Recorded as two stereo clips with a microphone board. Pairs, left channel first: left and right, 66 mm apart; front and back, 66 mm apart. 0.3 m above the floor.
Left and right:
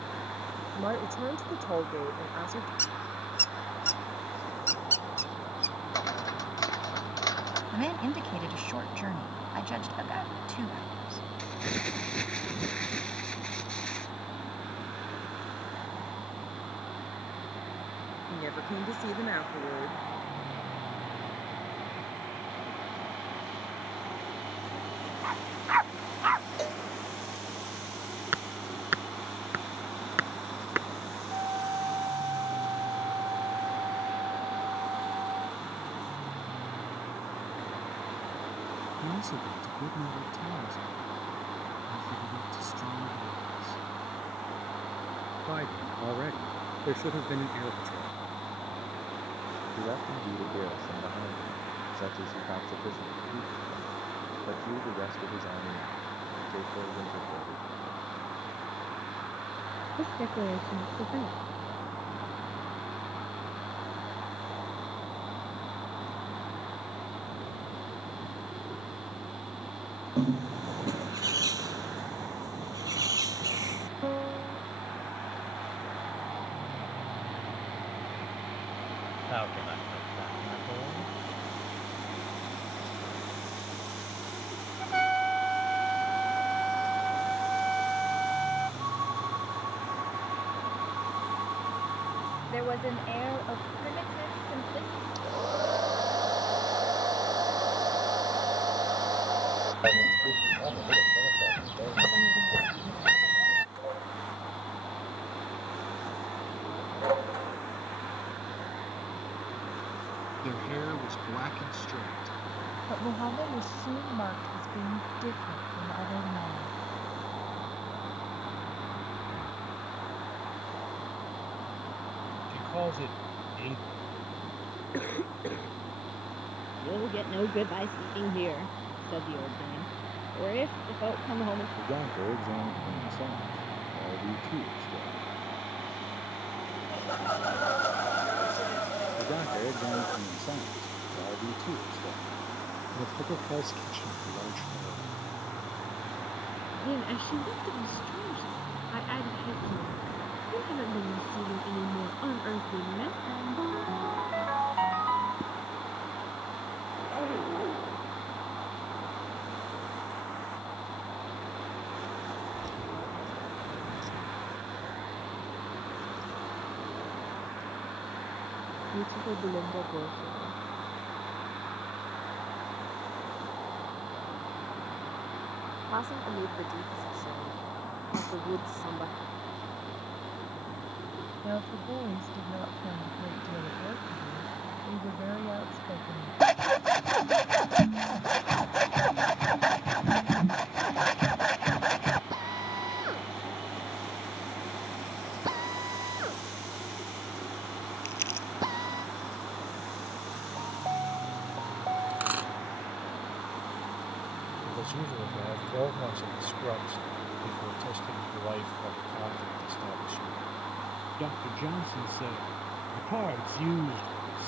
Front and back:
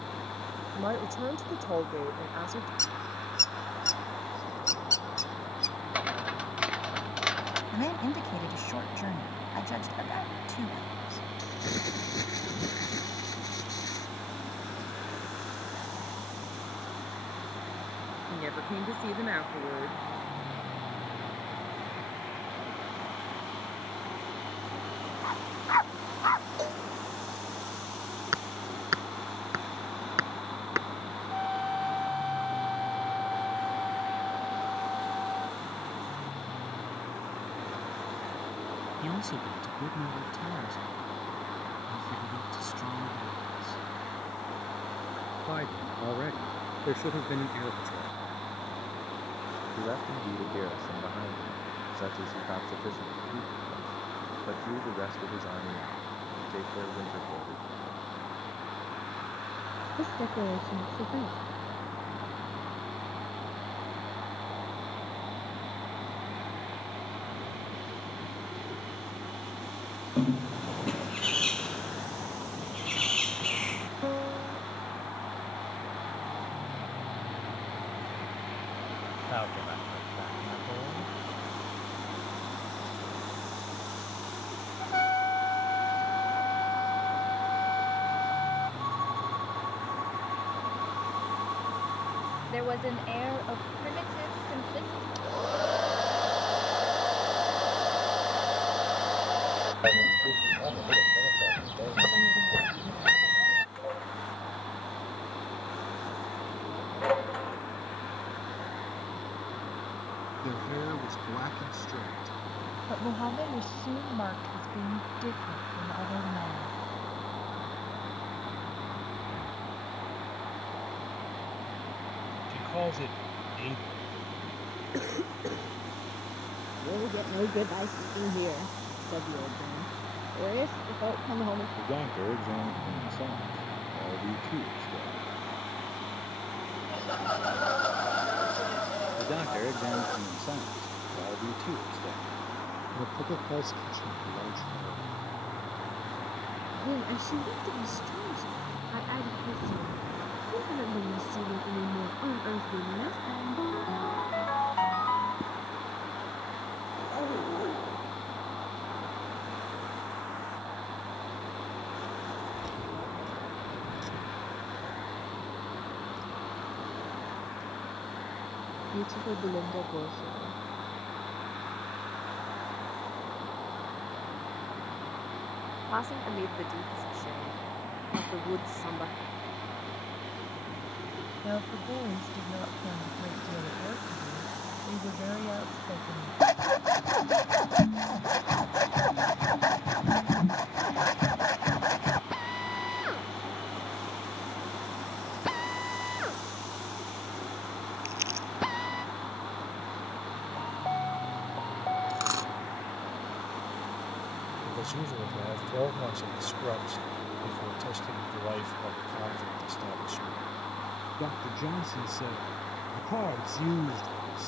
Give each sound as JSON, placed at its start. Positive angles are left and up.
{"t": 0.8, "sound": "a woman speaking", "azimuth_deg": -140}
{"t": 2.8, "sound": "a squeak", "azimuth_deg": 40}
{"t": 5.9, "sound": "footsteps", "azimuth_deg": 115}
{"t": 7.7, "sound": "a woman speaking", "azimuth_deg": -20}
{"t": 11.4, "sound": "crumpling", "azimuth_deg": 15}
{"t": 18.3, "sound": "a woman speaking", "azimuth_deg": 120}
{"t": 25.2, "sound": "a dog barking", "azimuth_deg": -30}
{"t": 26.6, "sound": "a cowbell", "azimuth_deg": -175}
{"t": 28.3, "sound": "hammering", "azimuth_deg": -145}
{"t": 31.3, "sound": "a flute", "azimuth_deg": -90}
{"t": 39.0, "sound": "a man speaking", "azimuth_deg": -80}
{"t": 45.5, "sound": "a man speaking", "azimuth_deg": -45}
{"t": 49.8, "sound": "a man speaking", "azimuth_deg": -95}
{"t": 60.0, "sound": "a woman speaking", "azimuth_deg": -20}
{"t": 70.2, "sound": "a bird", "azimuth_deg": -75}
{"t": 74.0, "sound": "a piano", "azimuth_deg": -135}
{"t": 79.3, "sound": "a man speaking", "azimuth_deg": 0}
{"t": 84.8, "sound": "a trumpet", "azimuth_deg": 5}
{"t": 88.8, "sound": "a violin", "azimuth_deg": -135}
{"t": 92.5, "sound": "a woman speaking", "azimuth_deg": 115}
{"t": 95.2, "sound": "a hair dryer", "azimuth_deg": -95}
{"t": 99.8, "sound": "a scream", "azimuth_deg": -135}
{"t": 103.8, "sound": "dishes clattering", "azimuth_deg": -80}
{"t": 110.4, "sound": "a man speaking", "azimuth_deg": 10}
{"t": 112.9, "sound": "a woman speaking", "azimuth_deg": 65}
{"t": 119.2, "sound": "breathing", "azimuth_deg": -50}
{"t": 122.5, "sound": "a man speaking", "azimuth_deg": -80}
{"t": 124.9, "sound": "a cough", "azimuth_deg": 150}
{"t": 126.8, "sound": "a man speaking", "azimuth_deg": 150}
{"t": 131.8, "sound": "a man speaking", "azimuth_deg": -80}
{"t": 136.9, "sound": "laughter", "azimuth_deg": 55}
{"t": 139.2, "sound": "a man speaking", "azimuth_deg": 105}
{"t": 142.9, "sound": "a man speaking", "azimuth_deg": -5}
{"t": 146.8, "sound": "a woman speaking", "azimuth_deg": 155}
{"t": 153.3, "sound": "a ringtone", "azimuth_deg": -40}
{"t": 155.4, "sound": "a zipper", "azimuth_deg": -125}
{"t": 157.0, "sound": "a zipper", "azimuth_deg": -20}
{"t": 162.5, "sound": "keys jangling", "azimuth_deg": -95}
{"t": 168.9, "sound": "a woman speaking", "azimuth_deg": -35}
{"t": 175.9, "sound": "a woman speaking", "azimuth_deg": -90}
{"t": 178.1, "sound": "a snare drum", "azimuth_deg": 115}
{"t": 181.4, "sound": "a woman speaking", "azimuth_deg": -80}
{"t": 186.4, "sound": "scissors", "azimuth_deg": 5}
{"t": 192.3, "sound": "a drill", "azimuth_deg": -100}
{"t": 198.1, "sound": "crumpling", "azimuth_deg": 135}
{"t": 200.6, "sound": "a chime", "azimuth_deg": -60}
{"t": 202.1, "sound": "a dropped coin", "azimuth_deg": -150}
{"t": 204.7, "sound": "a man speaking", "azimuth_deg": -105}
{"t": 211.2, "sound": "a man speaking", "azimuth_deg": -30}